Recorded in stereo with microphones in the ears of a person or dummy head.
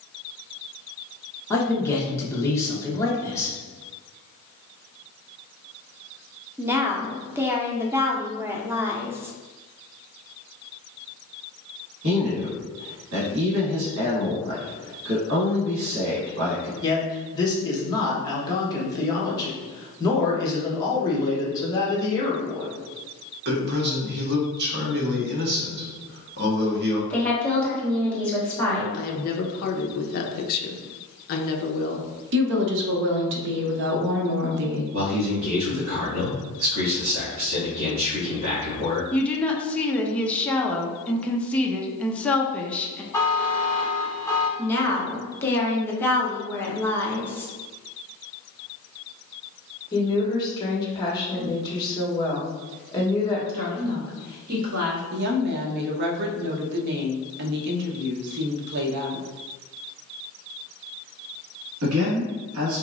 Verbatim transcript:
I've been getting to believe something like this. Now they are in the valley where it lies. He knew that even his animal life could only be saved by a... Yet this is not Algonquin theology, nor is it at all related to that of the Iroquois. But at present he looked charmingly innocent, although he... They had filled our communities with spies. I have never parted with that picture. I never will. Few villages were willing to be without one or more of these. While he's engaged with the cardinal, screeched the sacristan again, shrieking back in horror. You do not see that he is shallow and conceited and selfish and... Now they are in the valley where it lies. He knew her strange, passionate nature so well, and knew that... Starting up, he clapped. The young man made a reverent note of the name, and the interview seemed played out. Again, as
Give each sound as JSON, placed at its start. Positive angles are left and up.
{"t": 1.5, "sound": "a man speaking", "side_deg": 20, "distance_m": 1.1}
{"t": 6.6, "sound": "a woman speaking", "side_deg": -10, "distance_m": 0.5}
{"t": 12.0, "sound": "a man speaking", "side_deg": -80, "distance_m": 1.2}
{"t": 16.8, "sound": "a man speaking", "side_deg": 25, "distance_m": 1.3}
{"t": 23.4, "sound": "a man speaking", "side_deg": -50, "distance_m": 1.0}
{"t": 27.1, "sound": "a woman speaking", "side_deg": 10, "distance_m": 1.8}
{"t": 28.9, "sound": "a woman speaking", "side_deg": 50, "distance_m": 0.6}
{"t": 32.3, "sound": "a woman speaking", "side_deg": -60, "distance_m": 0.6}
{"t": 34.9, "sound": "a man speaking", "side_deg": -70, "distance_m": 1.9}
{"t": 39.1, "sound": "a woman speaking", "side_deg": 5, "distance_m": 0.5}
{"t": 43.1, "sound": "a buzzer", "side_deg": 15, "distance_m": 1.7}
{"t": 44.6, "sound": "a woman speaking", "side_deg": 10, "distance_m": 0.9}
{"t": 49.9, "sound": "a woman speaking", "side_deg": 25, "distance_m": 1.3}
{"t": 53.5, "sound": "a woman speaking", "side_deg": -45, "distance_m": 1.1}
{"t": 55.1, "sound": "a woman speaking", "side_deg": -55, "distance_m": 0.7}
{"t": 61.8, "sound": "a man speaking", "side_deg": -80, "distance_m": 1.5}